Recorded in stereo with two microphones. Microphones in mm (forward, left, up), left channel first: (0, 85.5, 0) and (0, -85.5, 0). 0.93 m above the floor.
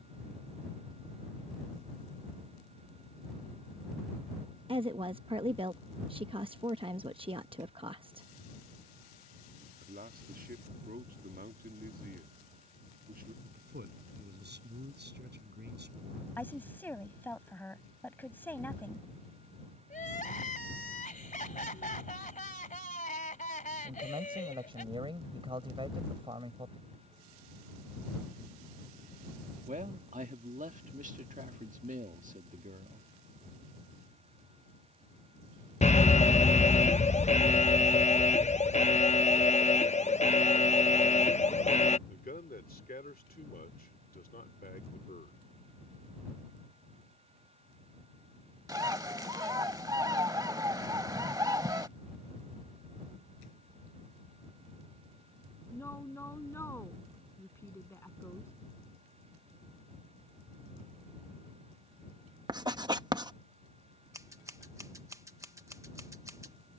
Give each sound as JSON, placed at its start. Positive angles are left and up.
{"t": 4.7, "sound": "a woman speaking", "side_deg": -30}
{"t": 9.8, "sound": "a man speaking", "side_deg": -60}
{"t": 13.4, "sound": "a man speaking", "side_deg": -85}
{"t": 16.4, "sound": "a woman speaking", "side_deg": 10}
{"t": 19.9, "sound": "crying", "side_deg": 50}
{"t": 23.8, "sound": "a man speaking", "side_deg": -30}
{"t": 29.7, "sound": "a man speaking", "side_deg": -50}
{"t": 35.8, "sound": "an alarm", "side_deg": 45}
{"t": 42.1, "sound": "a man speaking", "side_deg": 60}
{"t": 48.7, "sound": "a bird", "side_deg": -20}
{"t": 55.7, "sound": "a woman speaking", "side_deg": 15}
{"t": 62.5, "sound": "writing", "side_deg": -25}
{"t": 64.1, "sound": "scissors", "side_deg": -20}